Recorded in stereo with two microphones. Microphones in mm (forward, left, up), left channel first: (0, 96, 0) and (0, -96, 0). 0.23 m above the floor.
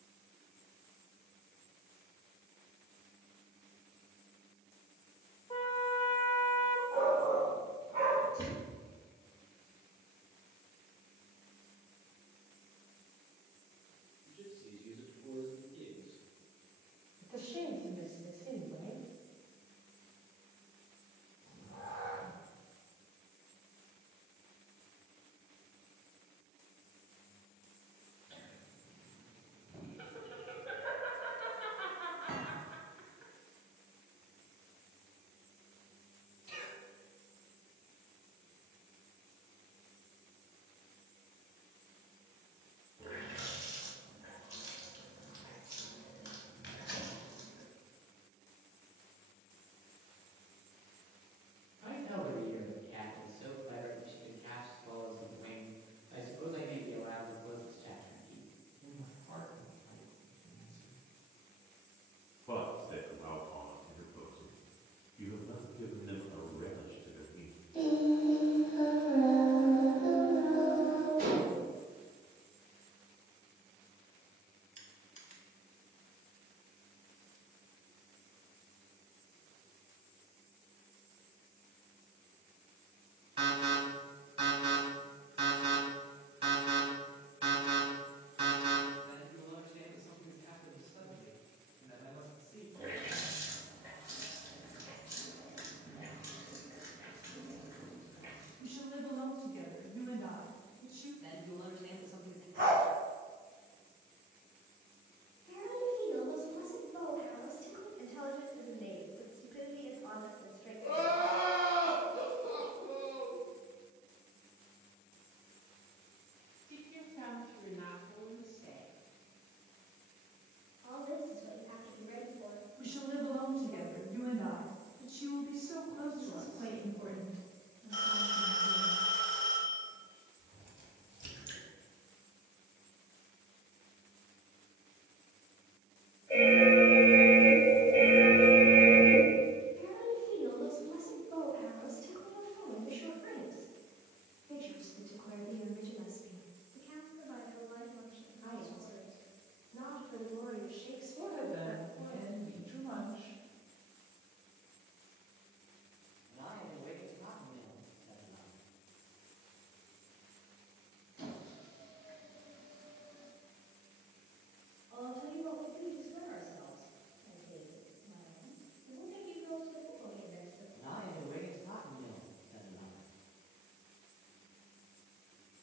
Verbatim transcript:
It's a shame to miss this anyway. I tell her you're the cat is so clever that she could catch swallows with a wing. I suppose I can't be allowed to close this chapter and keep in my heart and fight, she answered. Father said to Alphonse in reproaching, "You have not given them a relish to their meat." Then you will understand that something has happened suddenly, and that I must see for myself. We shall live alone together, you and I. But you... Then you will understand that something has happened. Apparently Fino, those blessed bowhounds, tinkling intelligence is innate, but stupidity is honest and strength is Dip your thumb through a knothole and say. All this is what you have to be ready for. We shall live alone together, you and I. But you will be so close this to us. This is quite important. I'm sorry for my dear. Apparently Fino, those blessed bowhounds, tinkling your phone into short rings. Vigorously declared the young Gillespie. The camp provided a light luncheon. I answered. Not for the glory of Shakespeare. What then? And eat your lunch. And I have been waiting to cotton mill, said another. I'll tell you what we'll do to spread ourselves, said David, smiling. We'll make you go to the football game next week. And I have been waiting to cotton mill, said another.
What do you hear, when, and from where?
5.5 s a flute: 30° left (ahead or behind), 0.6 m
6.9 s a shout: 20° right (ahead or behind), 1.1 m
8.4 s a thud: 25° right (ahead or behind), 0.5 m
14.2 s a man speaking: 5° left (ahead or behind), 1.2 m
17.2 s a woman speaking: 10° right (ahead or behind), 1.0 m
21.4 s a cat meowing: 70° right (ahead or behind), 1.2 m
28.3 s laughter: 5° right (ahead or behind), 0.9 m
32.3 s a thud: 55° right (ahead or behind), 0.8 m
36.5 s a cough: 25° right (ahead or behind), 1.9 m
43.0 s a running tap: 20° right (ahead or behind), 0.8 m
46.6 s tearing paper: 65° left (ahead or behind), 1.0 m
51.8 s a man speaking: 30° right (ahead or behind), 1.5 m
58.8 s a woman speaking: 25° left (ahead or behind), 1.5 m
62.5 s a man speaking: 20° left (ahead or behind), 1.3 m
67.7 s singing: 25° left (ahead or behind), 0.9 m
71.2 s dishes clattering: 50° right (ahead or behind), 1.0 m
74.8 s crushing: 40° right (ahead or behind), 0.5 m
83.4 s an alarm: 30° right (ahead or behind), 0.9 m
89.0 s a man speaking: 25° left (ahead or behind), 1.1 m
92.8 s a running tap: 15° right (ahead or behind), 0.7 m
98.6 s a woman speaking: 15° left (ahead or behind), 1.1 m
101.2 s a man speaking: 5° right (ahead or behind), 1.5 m
102.6 s a dog barking: 60° right (ahead or behind), 1.6 m
105.5 s a woman speaking: 15° left (ahead or behind), 1.6 m
108.0 s a woman speaking: 5° left (ahead or behind), 1.0 m
110.8 s crying: 30° right (ahead or behind), 1.4 m
116.7 s a woman speaking: 25° left (ahead or behind), 1.1 m
120.8 s a woman speaking: 35° right (ahead or behind), 1.2 m
122.8 s a woman speaking: 15° right (ahead or behind), 1.5 m
126.2 s a woman speaking: 30° right (ahead or behind), 1.9 m
127.9 s a phone ringing: 20° right (ahead or behind), 1.0 m
130.4 s a crack: 75° right (ahead or behind), 0.7 m
136.3 s an alarm: 15° left (ahead or behind), 0.6 m
139.8 s a woman speaking: 20° right (ahead or behind), 1.4 m
146.7 s a woman speaking: 5° left (ahead or behind), 1.2 m
148.4 s a woman speaking: 25° left (ahead or behind), 1.3 m
151.2 s a woman speaking: 10° right (ahead or behind), 1.1 m
156.3 s a man speaking: 45° right (ahead or behind), 1.5 m
161.2 s a squeak: 60° right (ahead or behind), 1.5 m
164.9 s a woman speaking: 40° right (ahead or behind), 1.9 m
170.7 s a man speaking: 25° left (ahead or behind), 1.0 m